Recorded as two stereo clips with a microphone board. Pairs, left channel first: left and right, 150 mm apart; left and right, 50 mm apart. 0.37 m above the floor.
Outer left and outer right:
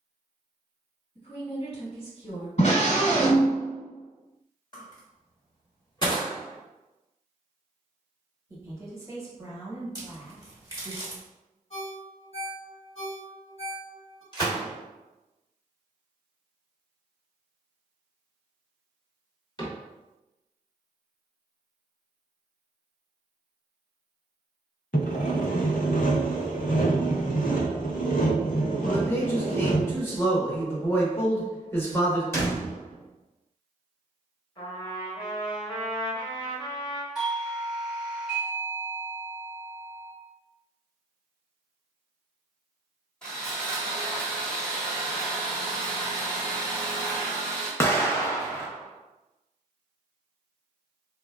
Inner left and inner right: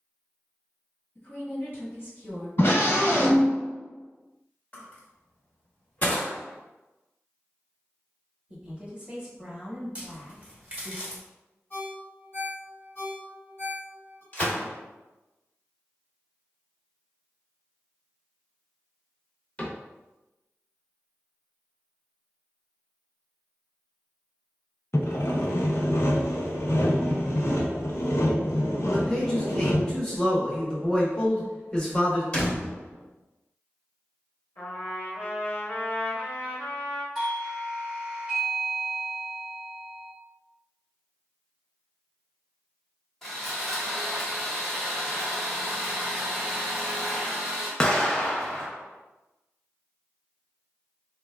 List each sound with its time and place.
1.1 s a woman speaking: 45° left (ahead or behind), 1.8 m
2.6 s a scream: 50° left (ahead or behind), 1.7 m
4.7 s crushing: 30° left (ahead or behind), 1.2 m
8.5 s a woman speaking: 20° right (ahead or behind), 1.0 m
9.9 s a crack: 30° right (ahead or behind), 1.0 m
11.7 s a ringtone: 45° left (ahead or behind), 1.3 m
14.3 s a gunshot: 30° left (ahead or behind), 1.3 m
19.6 s a cupboard door: 30° left (ahead or behind), 0.7 m
24.9 s sawing: 75° left (ahead or behind), 0.6 m
28.8 s a man speaking: 15° left (ahead or behind), 0.8 m
32.3 s a door slam: 20° left (ahead or behind), 0.7 m
34.6 s a trumpet: 35° left (ahead or behind), 0.8 m
37.1 s a doorbell: 5° right (ahead or behind), 1.3 m
43.2 s sawing: 5° left (ahead or behind), 1.1 m
47.8 s an explosion: 20° left (ahead or behind), 0.6 m